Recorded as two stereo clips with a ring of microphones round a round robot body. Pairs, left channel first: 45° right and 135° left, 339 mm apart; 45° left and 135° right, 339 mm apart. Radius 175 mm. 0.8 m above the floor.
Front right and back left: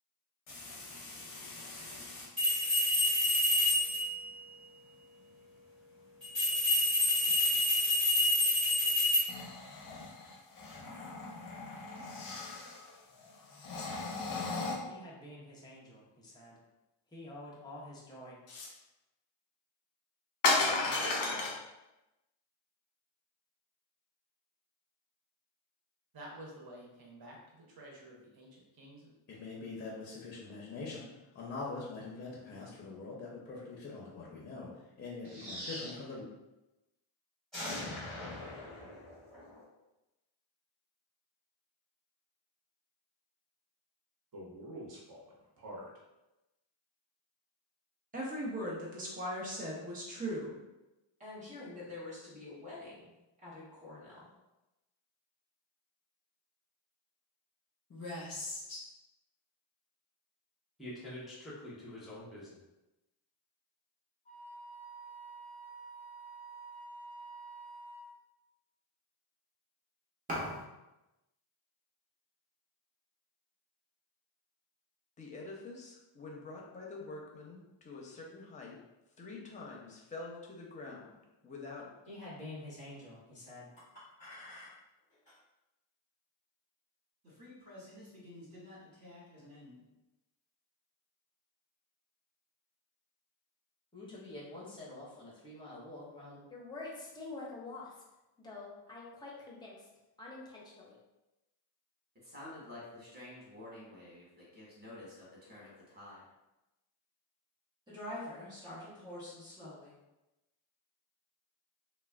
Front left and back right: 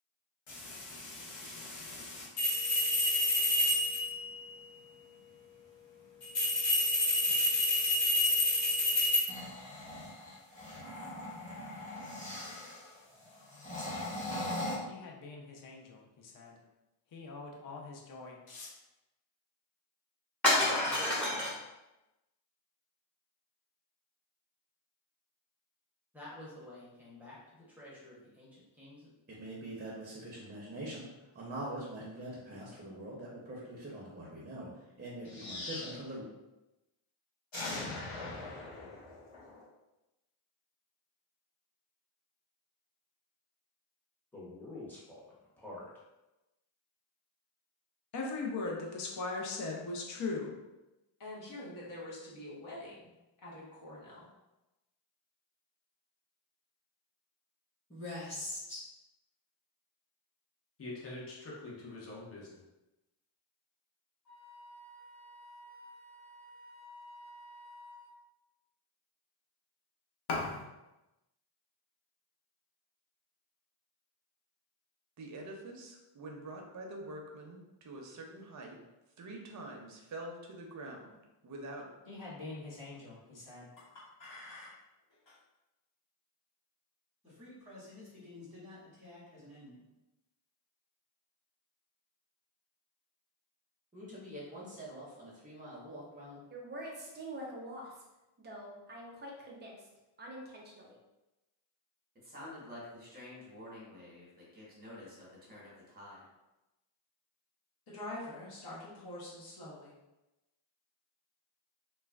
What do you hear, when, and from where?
0.5 s frying: straight ahead, 1.2 m
2.4 s a bell: 45° left, 1.6 m
9.3 s snoring: 25° right, 0.8 m
14.9 s a man speaking: 30° left, 0.6 m
18.5 s tearing paper: 5° left, 0.6 m
20.4 s breaking glass: 40° right, 0.8 m
26.1 s a man speaking: 140° left, 0.7 m
29.3 s a man speaking: 85° right, 0.5 m
35.2 s a squeak: 115° left, 1.3 m
37.5 s an explosion: 45° left, 1.5 m
44.3 s a man speaking: 130° left, 0.8 m
48.1 s a woman speaking: 70° left, 0.6 m
51.2 s a woman speaking: 65° left, 1.1 m
57.9 s a woman speaking: 20° right, 0.9 m
60.8 s a man speaking: 45° left, 0.7 m
64.2 s a flute: 25° left, 1.8 m
70.3 s a thud: 70° left, 0.6 m
75.2 s a woman speaking: 110° right, 0.5 m
82.0 s a man speaking: 25° left, 1.4 m
83.8 s a clink: 25° left, 1.8 m
87.2 s a man speaking: 140° left, 1.2 m
93.9 s a woman speaking: 100° right, 0.8 m
96.5 s a woman speaking: 110° right, 0.6 m
102.2 s a man speaking: straight behind, 1.0 m
107.9 s a woman speaking: 55° left, 1.0 m